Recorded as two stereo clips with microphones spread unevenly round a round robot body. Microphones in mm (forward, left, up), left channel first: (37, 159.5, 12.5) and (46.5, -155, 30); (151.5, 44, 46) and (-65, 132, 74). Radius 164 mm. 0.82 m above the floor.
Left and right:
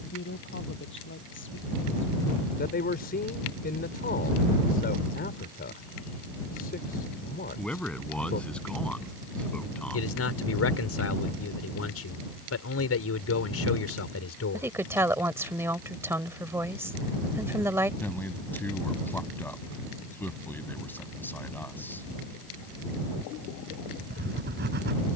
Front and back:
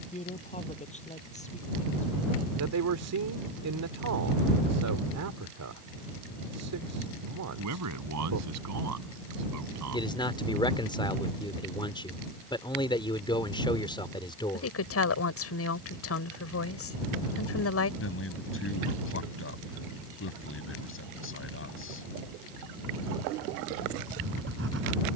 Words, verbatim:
Fyodor Pavlovich liked sweet things. That they were seen in Natal, South Africa, six months. Whoever it was is gone, spoke Tom. It is not to be reconciled with you that he wants you, but only that you would go and show yourself at his door. But he could tell at once from the altered tone of her voice, and from the light. Then we two were plucked up. Swiftly they were set beside us.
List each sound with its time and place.
0.1 s a woman speaking: 40° left
2.6 s a man speaking: 155° left
7.6 s a man speaking: straight behind
9.9 s a man speaking: 50° left
14.5 s a woman speaking: 5° right
18.0 s a man speaking: 5° left
24.1 s writing: 150° right